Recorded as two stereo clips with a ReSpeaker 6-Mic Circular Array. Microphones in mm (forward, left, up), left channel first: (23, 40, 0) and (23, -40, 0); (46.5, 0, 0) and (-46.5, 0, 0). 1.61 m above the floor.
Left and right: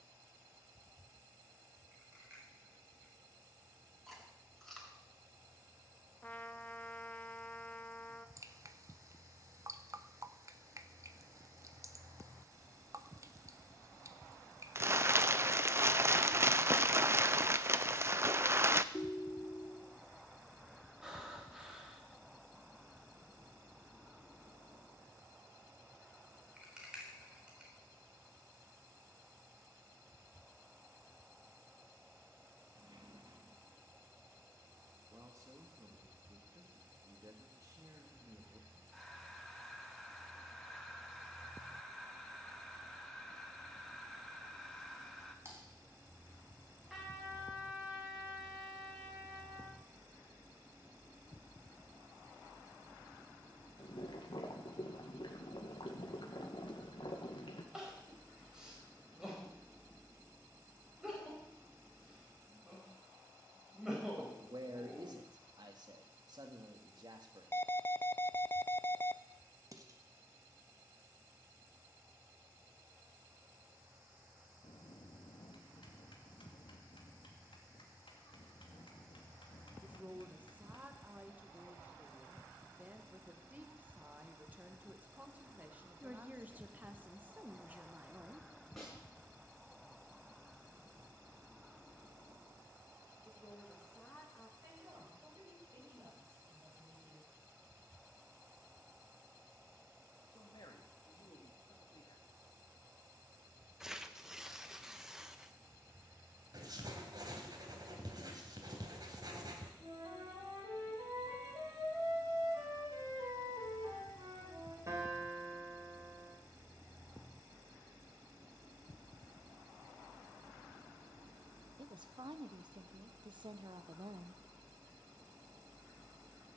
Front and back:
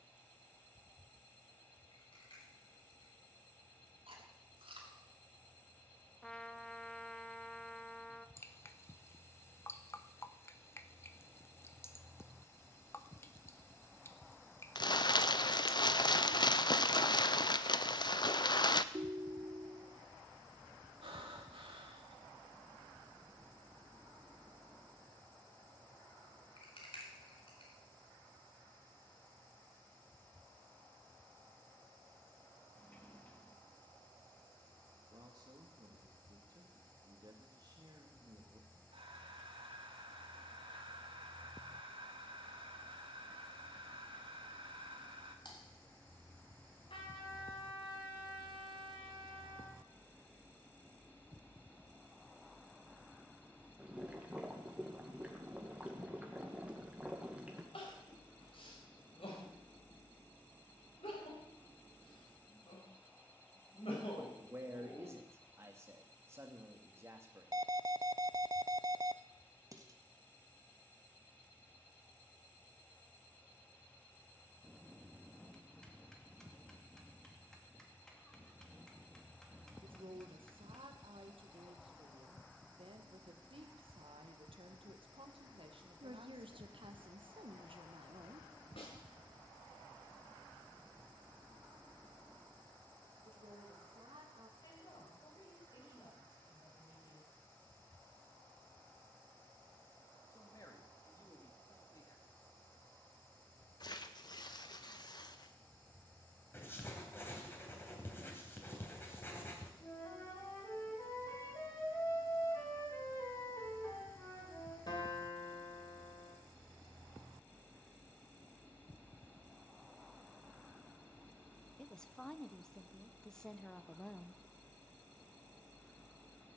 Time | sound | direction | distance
1.9 | a rattle | 30° right | 8 m
4.1 | chewing | 175° left | 4 m
6.2 | a trumpet | 65° left | 0.9 m
8.4 | dripping | 55° right | 0.8 m
14.8 | crumpling | 35° right | 0.5 m
18.9 | a ringtone | 145° left | 0.6 m
21.0 | breathing | 170° right | 2 m
26.6 | a rattle | 10° right | 4 m
32.8 | a sliding door | 70° right | 1.6 m
35.1 | a man speaking | 140° right | 2 m
38.9 | breathing | 175° left | 1.8 m
45.5 | typing on a keyboard | 35° right | 3.5 m
46.9 | a trumpet | straight ahead | 5 m
53.8 | boiling | 105° left | 2 m
57.7 | crying | 10° right | 5 m
64.2 | a man speaking | 120° right | 2 m
67.5 | an alarm | 145° left | 0.5 m
69.7 | dishes clattering | 130° right | 1.6 m
74.6 | a bell | 85° left | 2.5 m
79.8 | a woman speaking | 160° right | 1.6 m
86.0 | a woman speaking | 160° right | 1.5 m
88.8 | a snare drum | straight ahead | 5.5 m
93.2 | a woman speaking | 160° left | 3 m
94.6 | a woman speaking | 40° right | 9.5 m
100.3 | a man speaking | 55° left | 3 m
103.8 | tearing paper | 10° right | 0.9 m
106.5 | writing | 65° right | 3 m
109.8 | a flute | 55° right | 5 m
114.9 | a guitar | 40° right | 3.5 m
121.8 | a woman speaking | 80° right | 0.9 m